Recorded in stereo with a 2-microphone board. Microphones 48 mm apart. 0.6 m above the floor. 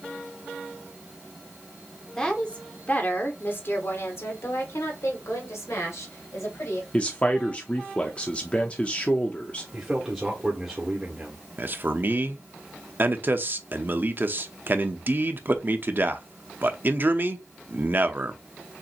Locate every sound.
2.2 s a woman speaking: 15° left (ahead or behind), 1.4 m; by 6.8 s 75° left (ahead or behind), 3 m
6.9 s a man speaking: 25° left (ahead or behind), 0.7 m
9.7 s a man speaking: 10° right (ahead or behind), 1.6 m
11.6 s a man speaking: 45° right (ahead or behind), 0.8 m